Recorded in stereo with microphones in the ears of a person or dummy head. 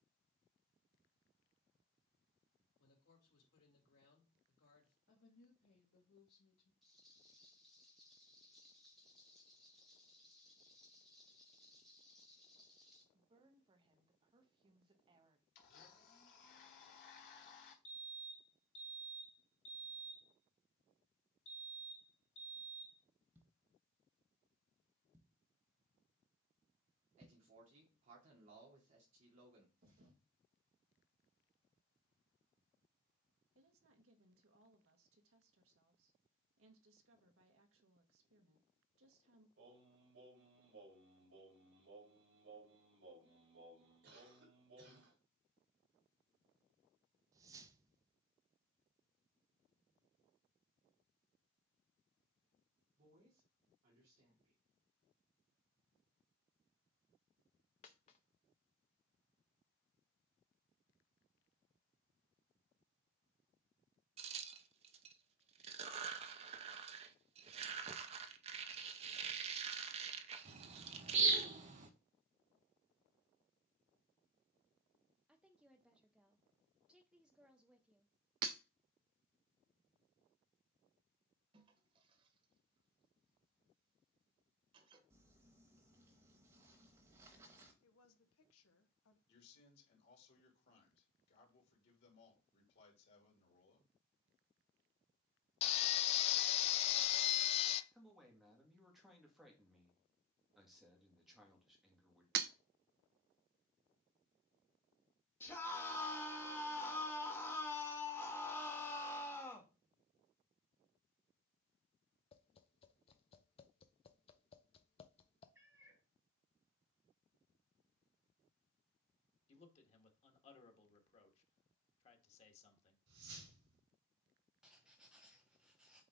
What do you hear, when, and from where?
2.8 s a man speaking: 80° left, 3 m
5.1 s a woman speaking: 65° left (ahead or behind), 1.4 m
6.8 s a rattle: centre (ahead or behind), 1.6 m
13.1 s a woman speaking: 30° right (ahead or behind), 1.1 m
15.6 s a blender: 50° left (ahead or behind), 1.1 m
17.9 s a fire alarm: 55° left (ahead or behind), 2 m
23.4 s a thud: 10° right (ahead or behind), 0.8 m
27.2 s a man speaking: 45° right (ahead or behind), 2.5 m
29.8 s a thud: 50° right (ahead or behind), 3.5 m
33.5 s a woman speaking: 85° right, 1.3 m
39.6 s singing: 80° right, 3.5 m
44.0 s a cough: 70° right (ahead or behind), 4 m
47.3 s a whoosh: 20° right (ahead or behind), 0.6 m
53.0 s a woman speaking: 50° right (ahead or behind), 2.5 m
57.8 s a dropped coin: 25° left (ahead or behind), 0.5 m
64.2 s a crack: 40° right (ahead or behind), 0.8 m
70.5 s a bird: 40° right (ahead or behind), 0.8 m
75.3 s a woman speaking: 5° right (ahead or behind), 0.5 m
78.4 s breaking glass: 25° right (ahead or behind), 0.5 m
81.5 s a toilet flushing: 35° right (ahead or behind), 1.1 m
85.1 s crumpling: 15° right (ahead or behind), 1.1 m
87.8 s a woman speaking: 80° left, 1.2 m
89.3 s a man speaking: 60° left (ahead or behind), 2.5 m
95.6 s sawing: 35° left (ahead or behind), 0.6 m
97.9 s a man speaking: 5° right (ahead or behind), 1.8 m
102.3 s breaking glass: 55° right (ahead or behind), 0.5 m
105.4 s a scream: 10° left (ahead or behind), 1.5 m
112.3 s tapping: 30° left (ahead or behind), 0.6 m
115.5 s a cat meowing: 15° right (ahead or behind), 1.9 m
119.5 s a man speaking: 40° left (ahead or behind), 1.4 m
123.1 s a whoosh: 75° right (ahead or behind), 4 m
124.6 s writing: 5° right (ahead or behind), 1.0 m